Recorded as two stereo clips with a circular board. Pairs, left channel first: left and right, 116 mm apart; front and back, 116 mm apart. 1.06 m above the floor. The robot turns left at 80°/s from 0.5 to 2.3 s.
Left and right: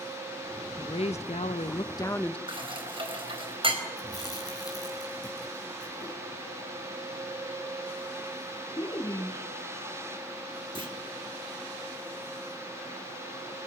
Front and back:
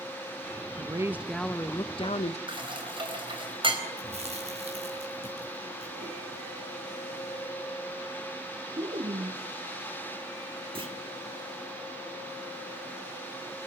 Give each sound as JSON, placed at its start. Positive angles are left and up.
{"t": 0.8, "sound": "a woman speaking", "azimuth_deg": 135, "distance_m": 1.2}
{"t": 2.5, "sound": "dishes clattering", "azimuth_deg": -135, "distance_m": 4.0}
{"t": 4.0, "sound": "chewing", "azimuth_deg": 150, "distance_m": 5.0}
{"t": 10.8, "sound": "a clunk", "azimuth_deg": -135, "distance_m": 2.5}